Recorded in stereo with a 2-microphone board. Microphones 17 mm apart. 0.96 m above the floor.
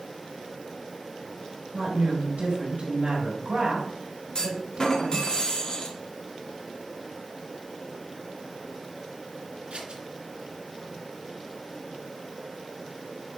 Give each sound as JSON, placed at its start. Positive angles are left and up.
{"t": 1.7, "sound": "a woman speaking", "side_deg": -80, "distance_m": 4.5}
{"t": 4.3, "sound": "a clunk", "side_deg": 45, "distance_m": 1.3}
{"t": 9.7, "sound": "scissors", "side_deg": -80, "distance_m": 3.5}